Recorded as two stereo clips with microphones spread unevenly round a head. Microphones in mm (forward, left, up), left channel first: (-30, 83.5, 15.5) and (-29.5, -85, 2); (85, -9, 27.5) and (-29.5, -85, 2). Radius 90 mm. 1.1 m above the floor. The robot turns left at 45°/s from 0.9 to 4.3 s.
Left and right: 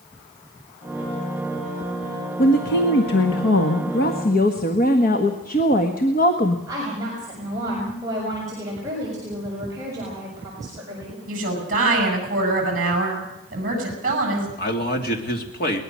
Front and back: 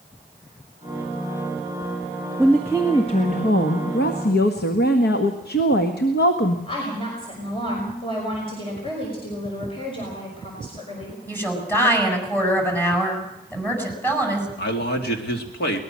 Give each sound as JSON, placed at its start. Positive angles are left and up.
{"t": 2.4, "sound": "a woman speaking", "azimuth_deg": 125, "distance_m": 1.5}
{"t": 6.7, "sound": "a woman speaking", "azimuth_deg": -15, "distance_m": 5.5}
{"t": 11.3, "sound": "a woman speaking", "azimuth_deg": -40, "distance_m": 7.5}
{"t": 14.6, "sound": "a man speaking", "azimuth_deg": 50, "distance_m": 3.0}